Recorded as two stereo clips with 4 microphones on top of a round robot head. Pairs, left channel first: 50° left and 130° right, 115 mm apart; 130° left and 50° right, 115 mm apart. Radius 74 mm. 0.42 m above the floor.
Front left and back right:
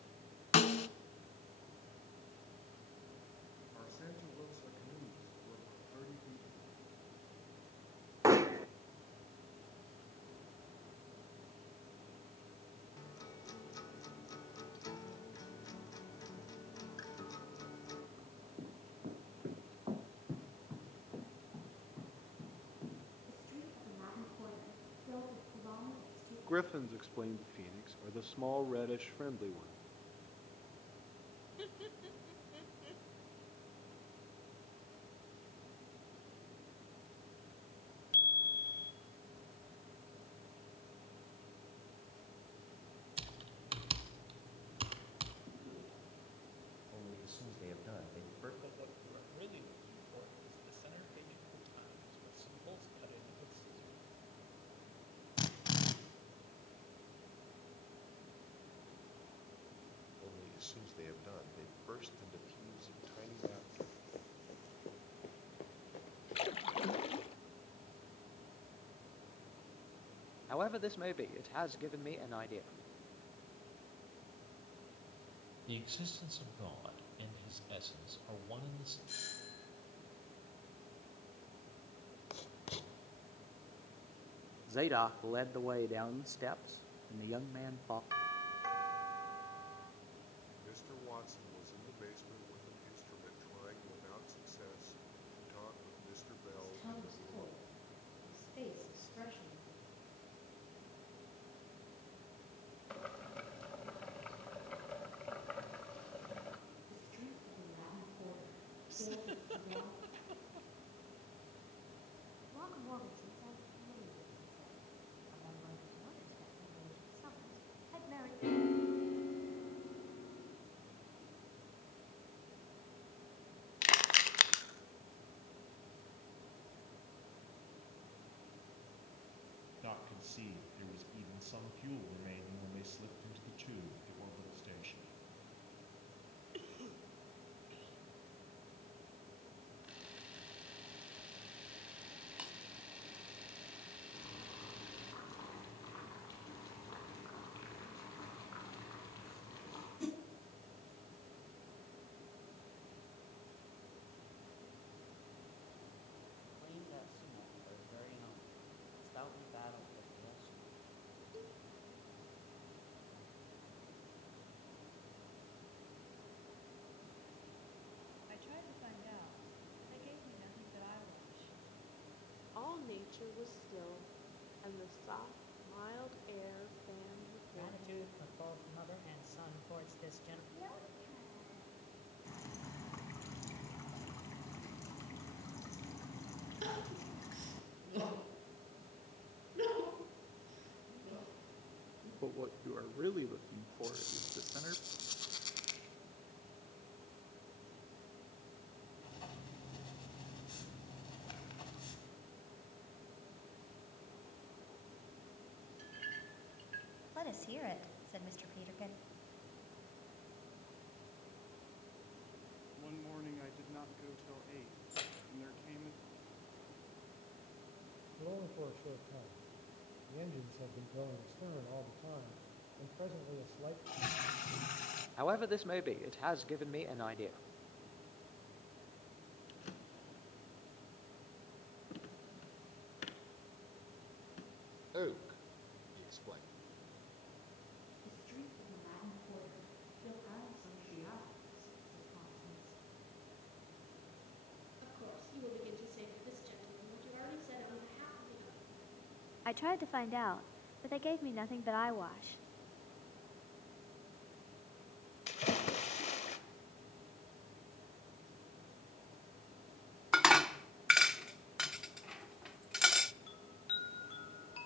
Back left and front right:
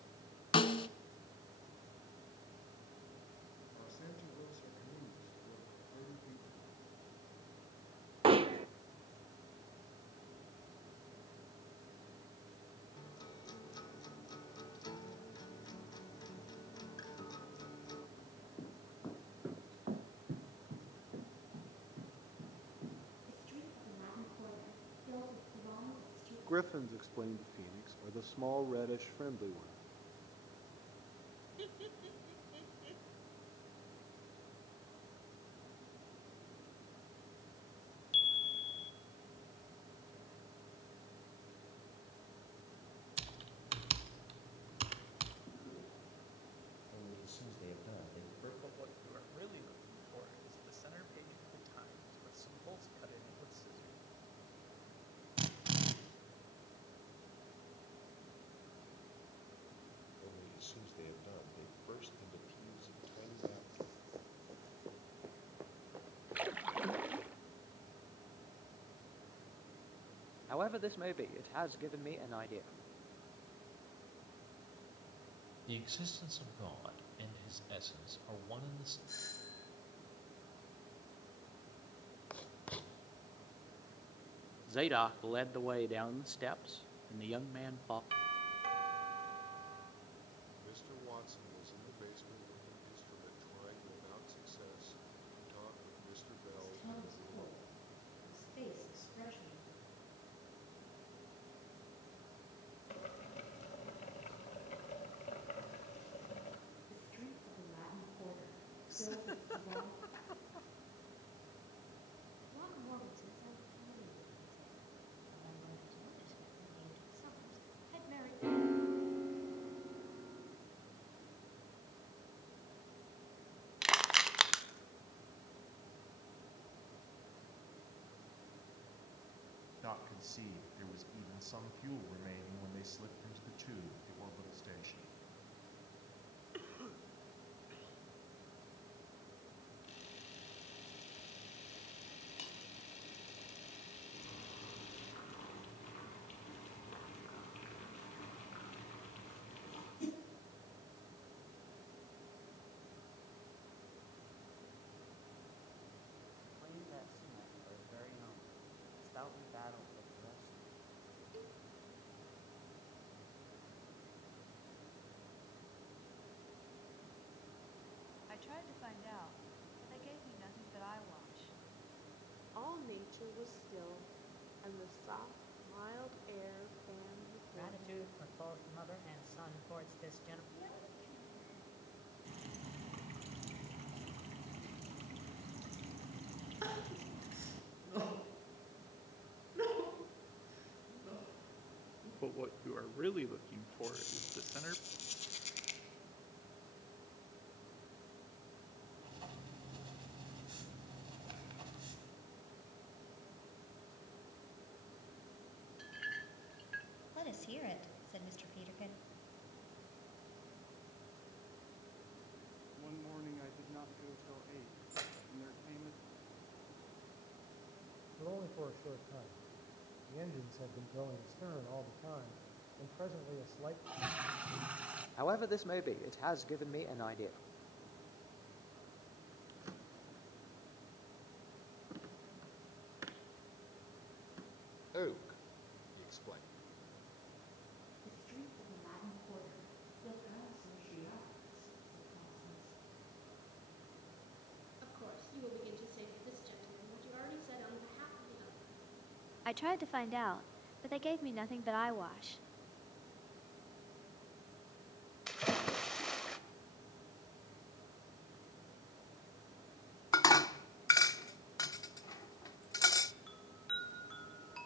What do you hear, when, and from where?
0.5 s a snare drum: 80° left, 1.0 m
3.7 s a man speaking: 120° left, 5.5 m
8.2 s hammering: 75° right, 0.7 m
13.0 s a guitar: 95° left, 1.6 m
18.2 s footsteps: 170° left, 1.9 m; by 23.1 s 35° right, 5 m
23.3 s a woman speaking: 65° right, 7 m
26.5 s a man speaking: 55° right, 1.1 m
31.6 s laughter: 50° right, 1.7 m
38.1 s a chime: 115° left, 1.4 m
43.2 s typing on a keyboard: 85° right, 1.1 m
45.5 s a drawer: 165° right, 7.5 m
46.9 s a man speaking: 150° left, 3.5 m
48.6 s a man speaking: 105° right, 3 m
55.4 s a drill: 5° right, 1.7 m
60.2 s a man speaking: 145° left, 2.5 m
63.0 s running footsteps: straight ahead, 0.7 m; by 67.2 s 25° left, 3 m
66.3 s a splash: 25° left, 0.6 m
70.5 s a man speaking: 10° right, 0.8 m
75.7 s a man speaking: 95° right, 2.5 m
79.1 s a doorbell: 70° left, 3.5 m
82.3 s writing: 55° left, 2 m
84.7 s a man speaking: 125° right, 1.0 m
88.1 s a doorbell: 75° right, 3 m
90.6 s a man speaking: 15° right, 2 m
96.6 s a woman speaking: 125° left, 9.5 m
102.9 s boiling: 130° left, 3.5 m
106.9 s a woman speaking: 150° right, 8.5 m
108.9 s a giggle: 160° right, 1.0 m
112.5 s a woman speaking: 60° right, 4.5 m
118.4 s a piano: 30° left, 2.5 m
123.8 s crushing: 40° left, 1.0 m
129.8 s a man speaking: 105° right, 3 m
136.5 s a cough: 120° right, 1.9 m
139.8 s a camera shutter: 150° left, 3.5 m
144.1 s boiling: 110° left, 7.5 m
150.0 s a whoosh: 140° left, 3.5 m
156.6 s a man speaking: 15° left, 2.5 m
161.3 s a cowbell: 70° right, 1.3 m
168.3 s a woman speaking: 135° right, 3 m
172.6 s a woman speaking: 5° left, 1.9 m
177.5 s a man speaking: 50° left, 3 m
180.5 s a child speaking: 125° left, 3.5 m
182.2 s dripping: 15° right, 3 m
186.6 s crying: 115° right, 6.5 m
192.2 s a man speaking: 155° right, 1.0 m
193.8 s a squeak: 100° left, 2.5 m
199.0 s writing: straight ahead, 3.5 m
205.8 s a clink: 130° right, 1.3 m
207.2 s a woman speaking: 120° left, 3.5 m
212.8 s a man speaking: 50° right, 1.2 m
214.9 s keys jangling: 10° left, 1.9 m
218.2 s a man speaking: 110° right, 1.7 m
223.9 s a toilet flushing: 30° left, 1.1 m
225.2 s a man speaking: 160° left, 1.0 m
229.5 s a drawer: 20° left, 1.5 m
234.9 s a man speaking: 175° right, 1.4 m
238.1 s a woman speaking: 55° left, 6.5 m
240.2 s a woman speaking: 125° left, 6.5 m
244.8 s a woman speaking: 95° right, 6.5 m
249.4 s a woman speaking: 40° left, 0.9 m
255.3 s a splash: 45° left, 1.8 m
260.1 s dishes clattering: 145° left, 0.7 m
263.3 s a chime: 50° left, 2.5 m